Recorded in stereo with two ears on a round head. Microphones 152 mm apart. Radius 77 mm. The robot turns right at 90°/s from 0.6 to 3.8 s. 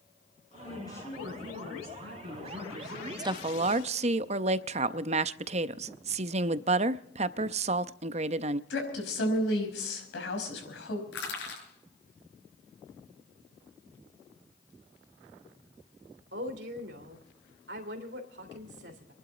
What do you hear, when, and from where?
0.5 s a woman speaking: 130° left, 9 m; by 3.1 s 5° right, 9 m
3.2 s a woman speaking: 145° right, 0.5 m; by 8.6 s 90° right, 0.5 m
8.7 s a woman speaking: 75° left (ahead or behind), 5 m
11.1 s crushing: 90° left, 6.5 m
16.3 s a woman speaking: 75° right (ahead or behind), 3 m